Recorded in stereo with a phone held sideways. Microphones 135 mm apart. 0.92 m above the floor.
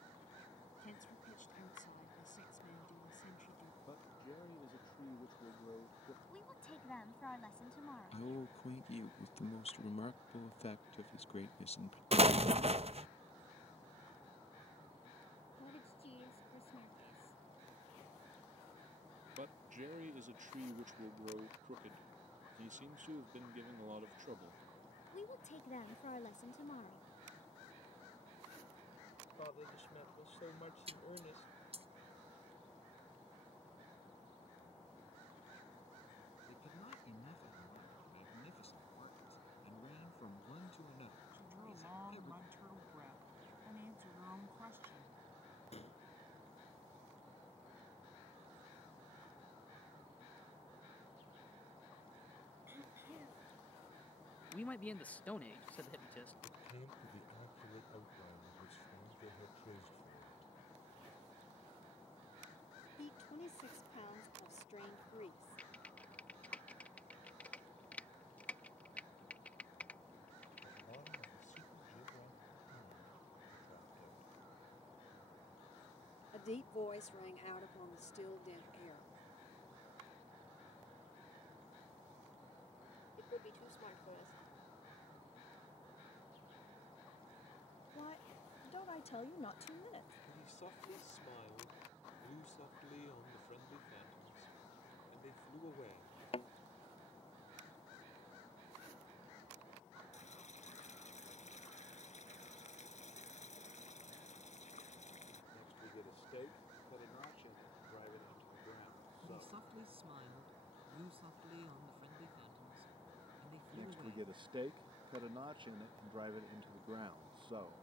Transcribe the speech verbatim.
Tents were pitched outside with six men doing sentry duty. But Jerry is a tree which will grow quickly. We will take them for our lesson tomorrow. I will acquaint you with the most remarkable effect of his greatness and power. Cottage cheese or Snickers? But Jerry is a tree which will grow crooked. He seems to have been giving a lot of trouble. We will take them for our lesson tomorrow. Father De Smet was so much in earnest. They could not enough admire the magnificent partners and ran from one to another. She drew a long mud turtle breath and answered her own question. We might be in the Stone Age, said the hypnotist. Came to the accurate outline of which Frank they had traced for. Eat twenty-six pounds of strained grease. At the bottom of the secret geographic plan, a deep voice rang out upon the still, damp air. It would be too smart for us. Why, don't I tell you, not two minutes? He softly smiled, blew softly on the friendly phantoms, and they flew away. Next we get a stake, cut a notch in it, and drive it into the ground. So. He softly smiled, blew softly on the friendly phantoms, and they flew Next away. Next we get a stake, cut a notch in it, and drive it into the ground. So.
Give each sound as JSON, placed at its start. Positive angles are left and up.
{"t": 0.8, "sound": "a woman speaking", "side_deg": 80}
{"t": 3.8, "sound": "a man speaking", "side_deg": 35}
{"t": 6.3, "sound": "a woman speaking", "side_deg": 5}
{"t": 8.1, "sound": "a man speaking", "side_deg": 55}
{"t": 12.1, "sound": "an explosion", "side_deg": -55}
{"t": 15.6, "sound": "a woman speaking", "side_deg": 50}
{"t": 19.3, "sound": "a man speaking", "side_deg": -75}
{"t": 25.1, "sound": "a woman speaking", "side_deg": 70}
{"t": 29.4, "sound": "a woman speaking", "side_deg": 65}
{"t": 30.9, "sound": "a splash", "side_deg": -50}
{"t": 36.5, "sound": "a man speaking", "side_deg": 55}
{"t": 41.3, "sound": "a woman speaking", "side_deg": -15}
{"t": 45.7, "sound": "a gunshot", "side_deg": 55}
{"t": 52.7, "sound": "throat clearing", "side_deg": -20}
{"t": 54.5, "sound": "a man speaking", "side_deg": 10}
{"t": 56.4, "sound": "a man speaking", "side_deg": 60}
{"t": 63.0, "sound": "a woman speaking", "side_deg": 60}
{"t": 65.6, "sound": "typing on a keyboard", "side_deg": 10}
{"t": 70.6, "sound": "a man speaking", "side_deg": 80}
{"t": 76.3, "sound": "a woman speaking", "side_deg": 60}
{"t": 83.2, "sound": "a woman speaking", "side_deg": 75}
{"t": 88.0, "sound": "a woman speaking", "side_deg": 55}
{"t": 90.3, "sound": "a man speaking", "side_deg": 70}
{"t": 96.3, "sound": "a thud", "side_deg": 50}
{"t": 100.1, "sound": "boiling", "side_deg": 65}
{"t": 105.5, "sound": "a man speaking", "side_deg": 50}
{"t": 109.2, "sound": "a man speaking", "side_deg": -50}
{"t": 113.7, "sound": "a man speaking", "side_deg": -40}